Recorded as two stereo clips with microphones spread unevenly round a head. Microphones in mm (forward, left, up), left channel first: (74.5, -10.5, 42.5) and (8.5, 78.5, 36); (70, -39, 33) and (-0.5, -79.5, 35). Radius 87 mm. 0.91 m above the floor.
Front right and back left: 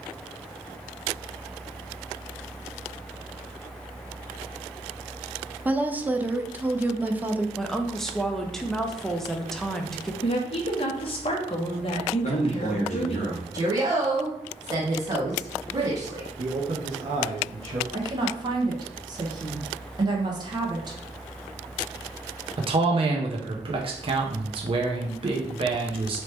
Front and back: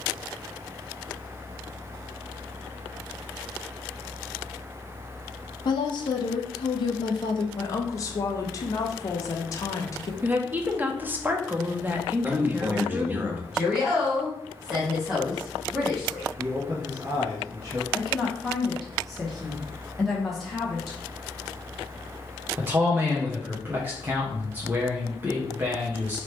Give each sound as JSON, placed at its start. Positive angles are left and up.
{"t": 5.7, "sound": "a woman speaking", "azimuth_deg": 55, "distance_m": 0.6}
{"t": 7.6, "sound": "a woman speaking", "azimuth_deg": 35, "distance_m": 0.7}
{"t": 10.2, "sound": "a woman speaking", "azimuth_deg": -85, "distance_m": 0.8}
{"t": 12.2, "sound": "a man speaking", "azimuth_deg": -85, "distance_m": 1.1}
{"t": 13.5, "sound": "a woman speaking", "azimuth_deg": 135, "distance_m": 0.9}
{"t": 16.4, "sound": "a man speaking", "azimuth_deg": 160, "distance_m": 0.7}
{"t": 17.9, "sound": "a woman speaking", "azimuth_deg": 115, "distance_m": 1.1}
{"t": 22.6, "sound": "a man speaking", "azimuth_deg": 145, "distance_m": 0.9}